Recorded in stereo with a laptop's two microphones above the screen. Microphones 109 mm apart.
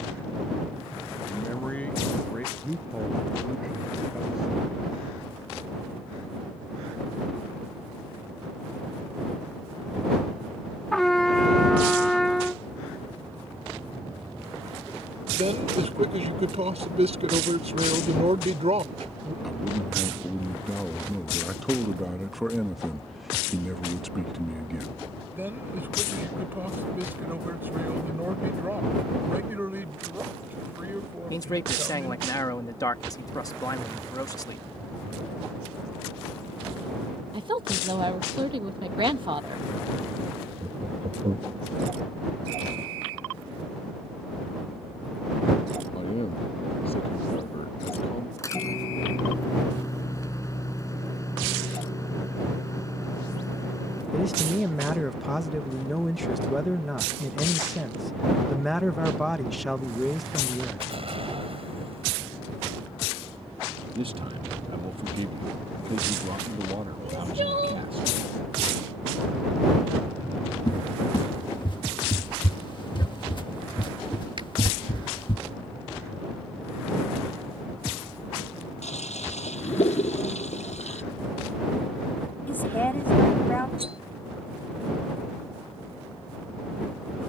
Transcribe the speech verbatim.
Memory is a great loophole in solution because then, as quick as you could toss the biscuit over its rail, the Nord be dropped. I wouldn't have Golden Flowers, no, but I told about it for anything. He never would speak to me again. Then, as quick as you could toss the biscuit over its rail, the Nord be dropped. Regularly dropped. Three or four. Means Rapier sang like an arrow in the darkness he thrust blindly and ferociously. I felt as though I was flirting with my grandfather. It is to me a matter of positively no interest whether or not, in any sense, the matter of our bodies shall be raised from the earth. This time, I will forgive you, because you brought me the water when I was in the cast. His head is like brown.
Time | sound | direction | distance
1.3 | a man speaking | 10° left (ahead or behind) | ?
2.6 | a man speaking | 5° right (ahead or behind) | ?
10.9 | a trumpet | 5° left (ahead or behind) | ?
15.4 | a man speaking | 75° right (ahead or behind) | ?
19.4 | a man speaking | centre (ahead or behind) | ?
25.3 | a man speaking | 20° right (ahead or behind) | ?
31.3 | a man speaking | 30° left (ahead or behind) | ?
37.3 | a woman speaking | 50° right (ahead or behind) | ?
40.6 | laughter | 65° right (ahead or behind) | ?
46.0 | a man speaking | 60° left (ahead or behind) | ?
48.4 | a microwave | 30° left (ahead or behind) | ?
54.1 | a man speaking | centre (ahead or behind) | ?
60.8 | an explosion | 60° right (ahead or behind) | ?
63.9 | a man speaking | 55° right (ahead or behind) | ?
67.0 | crying | 75° right (ahead or behind) | ?
70.7 | a cupboard door | 45° left (ahead or behind) | ?
74.4 | a finger snap | 50° right (ahead or behind) | ?
78.8 | a toilet flushing | 90° left | ?
82.5 | a woman speaking | 15° left (ahead or behind) | ?
83.8 | cutlery clinking | 60° right (ahead or behind) | ?